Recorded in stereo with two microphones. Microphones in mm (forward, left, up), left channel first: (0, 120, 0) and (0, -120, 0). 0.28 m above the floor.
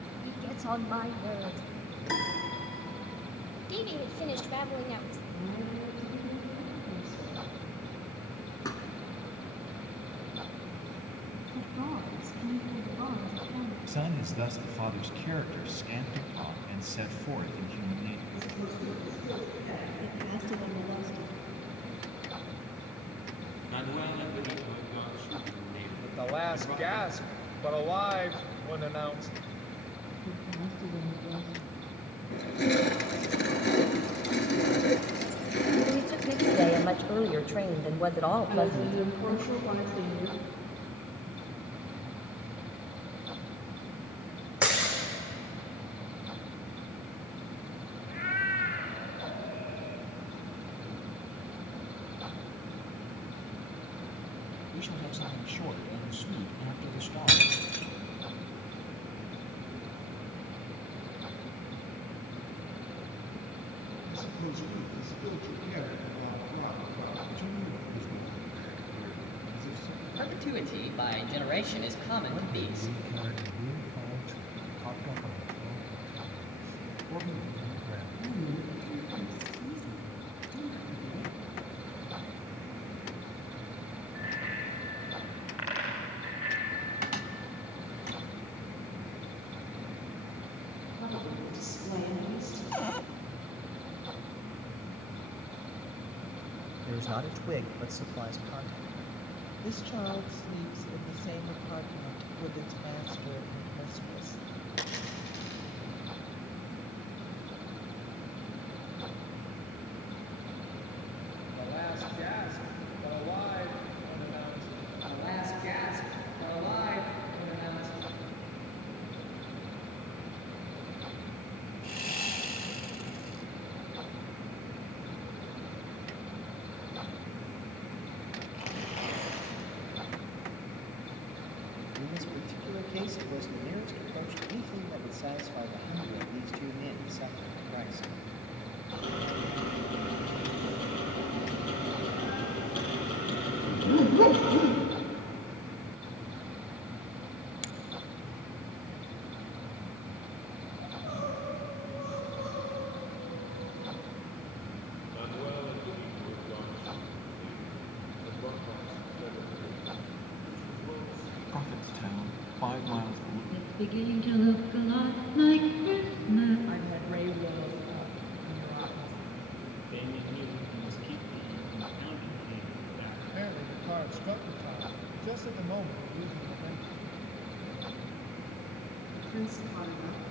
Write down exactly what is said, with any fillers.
It gets on my nerves. Davy had finished babbling out. Son is thus the Father's character stamped upon and set forth in human nature. It casted on the lust. At the last gasp, but alive, when announced. We took next day a much earlier train than was at all pleasant. We shall have something short and sweet after the storm. I suppose we can still together perpetuity by generation is common to beasts. There is not a twig but supplies content. This child sleeps in the same apartment with its master and mistress. The last gasp, but alive, unannounced. The last gasp, but alive, unannounced. In this particular case, it was the nearest approach to anything that would satisfy the hunger of these two men suffering in Christ. Prophetstown, five miles away. It's beginning to look a lot like Christmas. I've had Ray Willis up in your office. Family music must keep the accounting thing back. Apparently the car struck the tire just at the moment of losing momentum. Prince caught it up.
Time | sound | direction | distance
0.2 | a woman speaking | 10° left (ahead or behind) | 1.7 m
2.1 | a piano | 55° left (ahead or behind) | 4 m
3.7 | a woman speaking | 20° left (ahead or behind) | 1.0 m
5.3 | a woman speaking | 35° left (ahead or behind) | 4.5 m
8.7 | a thud | 15° left (ahead or behind) | 1.8 m
11.6 | a woman speaking | 20° right (ahead or behind) | 2 m
13.9 | a man speaking | 30° right (ahead or behind) | 1.8 m
18.3 | a man speaking | 65° left (ahead or behind) | 6.5 m
20.0 | a woman speaking | 30° right (ahead or behind) | 5.5 m
23.7 | a man speaking | 35° left (ahead or behind) | 3 m
26.0 | a woman speaking | centre (ahead or behind) | 0.9 m
30.2 | a woman speaking | 35° left (ahead or behind) | 3 m
32.3 | crushing | 50° left (ahead or behind) | 1.7 m
35.9 | a woman speaking | 10° left (ahead or behind) | 0.9 m
38.5 | a woman speaking | 35° left (ahead or behind) | 7 m
44.6 | breaking glass | 5° right (ahead or behind) | 7 m
48.1 | a cat meowing | 40° left (ahead or behind) | 1.6 m
54.7 | a man speaking | 30° left (ahead or behind) | 1.6 m
57.3 | breaking glass | 55° right (ahead or behind) | 0.8 m
64.1 | a man speaking | 45° left (ahead or behind) | 3 m
67.3 | a man speaking | 50° left (ahead or behind) | 1.6 m
70.1 | a man speaking | 40° left (ahead or behind) | 1.9 m
72.3 | a man speaking | 10° right (ahead or behind) | 1.3 m
77.2 | a woman speaking | 20° left (ahead or behind) | 4.5 m
84.2 | a bicycle bell | 65° left (ahead or behind) | 7 m
87.0 | a cupboard door | 40° right (ahead or behind) | 1.2 m
91.0 | a woman speaking | 45° left (ahead or behind) | 9 m
92.7 | a cupboard door | 5° left (ahead or behind) | 0.5 m
96.8 | a man speaking | 15° right (ahead or behind) | 1.1 m
99.6 | a woman speaking | 20° left (ahead or behind) | 1.0 m
104.8 | a dropped coin | 45° left (ahead or behind) | 4.5 m
111.4 | a woman speaking | 45° left (ahead or behind) | 1.5 m
114.9 | a woman speaking | 40° left (ahead or behind) | 3 m
121.8 | sawing | 35° left (ahead or behind) | 1.0 m
128.5 | tearing paper | 30° left (ahead or behind) | 4 m
132.0 | a man speaking | 35° right (ahead or behind) | 1.8 m
138.9 | ticking | 75° left (ahead or behind) | 8.5 m
143.7 | a dog barking | 80° left | 2.5 m
147.6 | a finger snap | 30° right (ahead or behind) | 0.8 m
150.8 | crying | 65° left (ahead or behind) | 5.5 m
155.1 | a man speaking | 35° left (ahead or behind) | 8 m
161.5 | a man speaking | 5° left (ahead or behind) | 1.7 m
163.5 | singing | 70° left (ahead or behind) | 3 m
166.7 | a woman speaking | 45° right (ahead or behind) | 2.0 m
169.9 | a man speaking | 25° left (ahead or behind) | 3.5 m
173.3 | a man speaking | 40° right (ahead or behind) | 1.3 m
179.1 | a woman speaking | 70° left (ahead or behind) | 3.5 m